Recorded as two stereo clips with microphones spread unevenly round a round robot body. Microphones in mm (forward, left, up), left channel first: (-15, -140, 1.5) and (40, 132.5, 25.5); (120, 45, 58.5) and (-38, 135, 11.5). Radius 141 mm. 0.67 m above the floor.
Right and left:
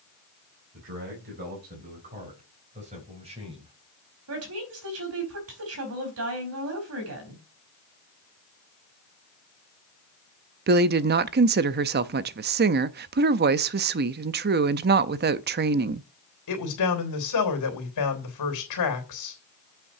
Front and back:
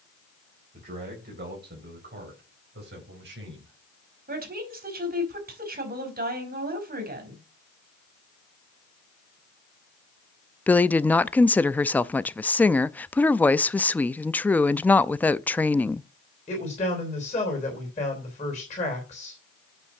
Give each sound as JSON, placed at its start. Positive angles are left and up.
{"t": 0.7, "sound": "a man speaking", "azimuth_deg": 125, "distance_m": 4.0}
{"t": 4.3, "sound": "a woman speaking", "azimuth_deg": 120, "distance_m": 4.5}
{"t": 10.7, "sound": "a woman speaking", "azimuth_deg": 70, "distance_m": 0.5}
{"t": 16.5, "sound": "a man speaking", "azimuth_deg": -95, "distance_m": 3.5}